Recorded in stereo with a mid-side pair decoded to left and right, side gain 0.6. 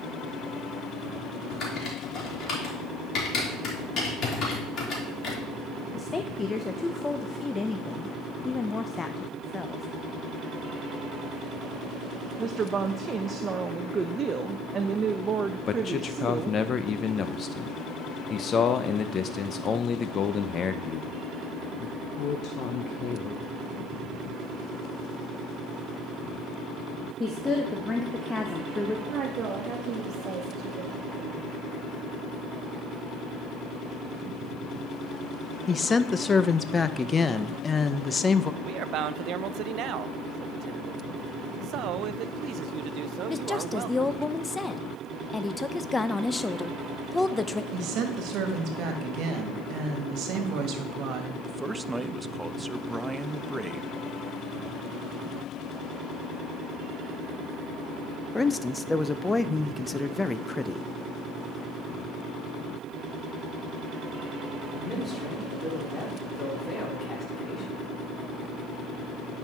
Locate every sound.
1.5 s typing on a keyboard: 45° left, 3.5 m
5.9 s a woman speaking: 20° left, 0.6 m
12.4 s a woman speaking: 35° right, 0.6 m
15.7 s a man speaking: 40° left, 0.6 m
21.8 s a woman speaking: 60° left, 0.9 m
27.2 s a woman speaking: 15° left, 1.2 m
29.1 s a woman speaking: 45° right, 1.4 m
35.7 s a woman speaking: 25° left, 0.7 m
38.6 s a man speaking: 60° right, 0.5 m
43.3 s a woman speaking: 15° left, 0.7 m
47.7 s a woman speaking: 60° right, 1.7 m
51.4 s a man speaking: 15° right, 0.5 m
58.3 s a man speaking: 15° left, 0.6 m
64.7 s a man speaking: 15° left, 4 m